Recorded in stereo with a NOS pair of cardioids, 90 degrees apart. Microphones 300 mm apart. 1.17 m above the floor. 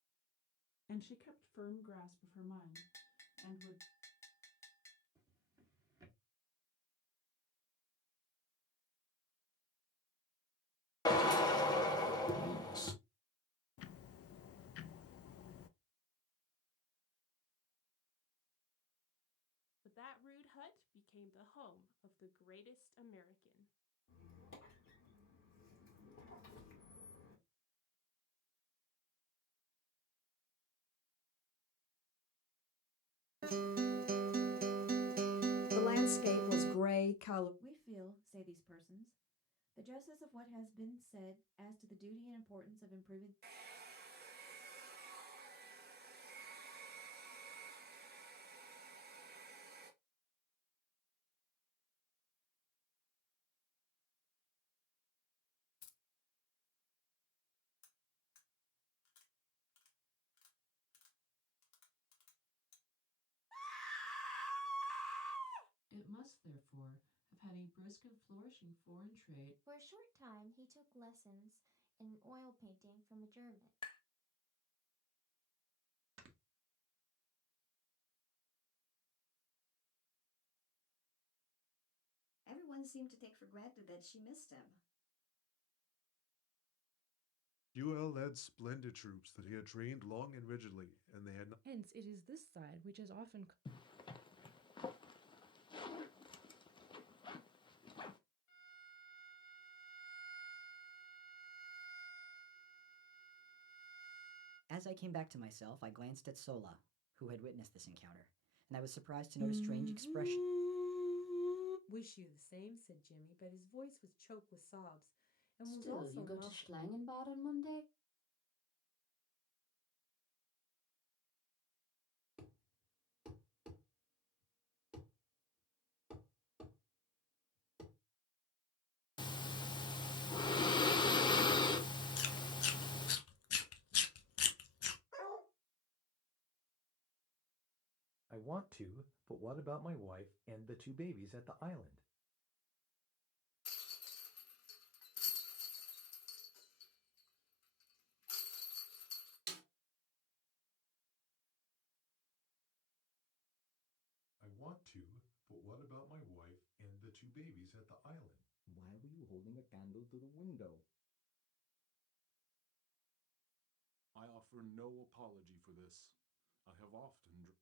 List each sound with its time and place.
0.9 s a woman speaking: 30° left, 0.7 m; by 3.8 s 60° left, 2 m
2.8 s a bell: 10° left, 0.8 m
5.2 s a drawer: 10° right, 1.8 m
11.1 s a drill: 15° left, 1.2 m
13.8 s ticking: 50° left, 0.6 m
19.9 s a woman speaking: 50° left, 0.9 m
24.1 s a squeak: 45° left, 2 m
33.4 s a guitar: 30° right, 0.9 m
35.8 s a woman speaking: 65° left, 1.0 m
37.6 s a woman speaking: straight ahead, 1.3 m
43.4 s a hair dryer: 35° right, 1.0 m
55.8 s keys jangling: 65° left, 0.7 m
57.8 s cutlery clinking: 70° left, 1.7 m
63.5 s a scream: straight ahead, 1.8 m
65.9 s a woman speaking: 50° left, 2.5 m
69.7 s a woman speaking: 10° right, 1.3 m
73.8 s tapping: 20° left, 0.5 m
76.2 s snoring: 45° right, 1.2 m
82.5 s a woman speaking: 50° left, 1.9 m
87.8 s a man speaking: 55° left, 0.5 m
91.7 s a woman speaking: 35° right, 0.5 m
93.7 s a zipper: 15° left, 0.6 m
98.5 s a violin: 65° left, 1.7 m
104.7 s a man speaking: 55° right, 0.6 m
109.4 s singing: straight ahead, 0.6 m
111.9 s a woman speaking: 30° left, 1.0 m
115.7 s a woman speaking: 15° left, 1.8 m
122.4 s a thud: 5° right, 1.7 m
129.2 s breathing: 15° left, 0.6 m
132.2 s chewing: 55° left, 0.9 m
135.1 s a dog barking: 15° left, 1.8 m
138.3 s a man speaking: 5° right, 0.7 m
143.7 s a rattle: 55° left, 0.9 m
149.5 s a snare drum: 35° right, 1.6 m
154.4 s a man speaking: 55° left, 2.5 m
158.7 s a man speaking: 35° left, 0.7 m
164.2 s a man speaking: 50° right, 0.7 m